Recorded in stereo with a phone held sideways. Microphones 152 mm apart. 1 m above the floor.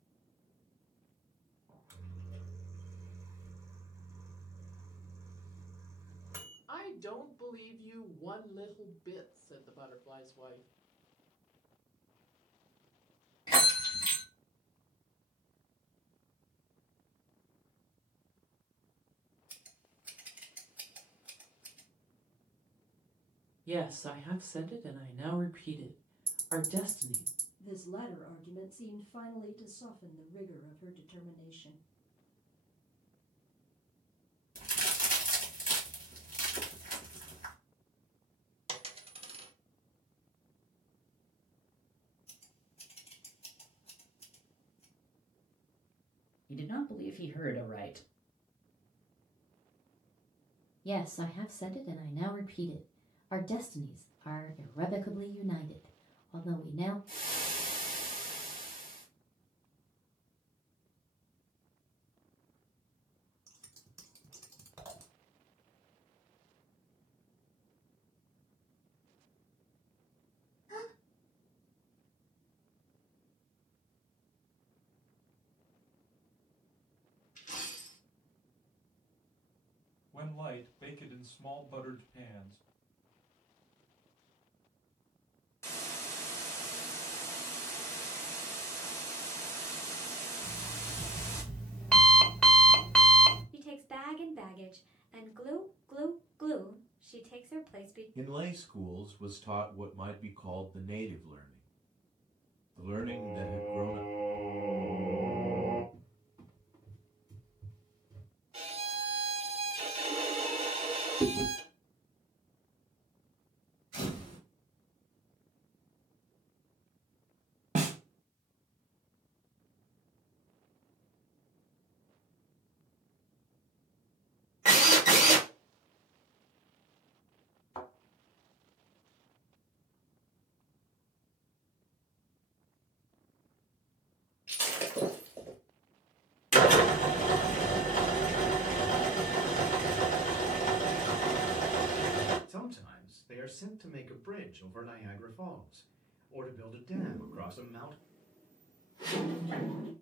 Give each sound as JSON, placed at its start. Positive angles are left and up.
{"t": 1.7, "sound": "a microwave", "side_deg": -20, "distance_m": 0.6}
{"t": 6.7, "sound": "a woman speaking", "side_deg": 25, "distance_m": 0.8}
{"t": 13.5, "sound": "a bell", "side_deg": 30, "distance_m": 1.3}
{"t": 19.5, "sound": "scissors", "side_deg": -10, "distance_m": 0.5}
{"t": 23.7, "sound": "a woman speaking", "side_deg": -10, "distance_m": 1.0}
{"t": 26.3, "sound": "ticking", "side_deg": -40, "distance_m": 0.6}
{"t": 27.6, "sound": "a woman speaking", "side_deg": 45, "distance_m": 0.7}
{"t": 34.5, "sound": "a crack", "side_deg": 60, "distance_m": 1.3}
{"t": 38.7, "sound": "a dropped coin", "side_deg": -40, "distance_m": 0.6}
{"t": 42.3, "sound": "scissors", "side_deg": 45, "distance_m": 0.6}
{"t": 46.5, "sound": "a man speaking", "side_deg": 70, "distance_m": 0.8}
{"t": 50.9, "sound": "a woman speaking", "side_deg": 35, "distance_m": 0.6}
{"t": 57.1, "sound": "frying", "side_deg": 70, "distance_m": 1.0}
{"t": 63.5, "sound": "scissors", "side_deg": -20, "distance_m": 1.0}
{"t": 70.7, "sound": "a gasp", "side_deg": 55, "distance_m": 1.5}
{"t": 77.4, "sound": "a dropped coin", "side_deg": 60, "distance_m": 0.6}
{"t": 80.1, "sound": "a man speaking", "side_deg": 30, "distance_m": 1.4}
{"t": 85.6, "sound": "a hiss", "side_deg": 15, "distance_m": 0.8}
{"t": 90.4, "sound": "an alarm clock", "side_deg": 5, "distance_m": 0.9}
{"t": 93.5, "sound": "a woman speaking", "side_deg": -5, "distance_m": 0.9}
{"t": 98.2, "sound": "a man speaking", "side_deg": -35, "distance_m": 1.2}
{"t": 103.0, "sound": "singing", "side_deg": 60, "distance_m": 1.4}
{"t": 105.9, "sound": "a cupboard door", "side_deg": -25, "distance_m": 0.9}
{"t": 108.5, "sound": "a violin", "side_deg": -40, "distance_m": 0.8}
{"t": 111.2, "sound": "chewing", "side_deg": 0, "distance_m": 0.8}
{"t": 113.9, "sound": "a camera shutter", "side_deg": 30, "distance_m": 1.0}
{"t": 117.8, "sound": "a snare drum", "side_deg": -50, "distance_m": 0.6}
{"t": 124.7, "sound": "a drill", "side_deg": 55, "distance_m": 1.2}
{"t": 127.8, "sound": "a thud", "side_deg": 35, "distance_m": 1.4}
{"t": 134.5, "sound": "breaking glass", "side_deg": -10, "distance_m": 1.2}
{"t": 136.5, "sound": "a drill", "side_deg": 55, "distance_m": 0.9}
{"t": 142.5, "sound": "a man speaking", "side_deg": 0, "distance_m": 1.0}
{"t": 146.9, "sound": "footsteps", "side_deg": -30, "distance_m": 1.1}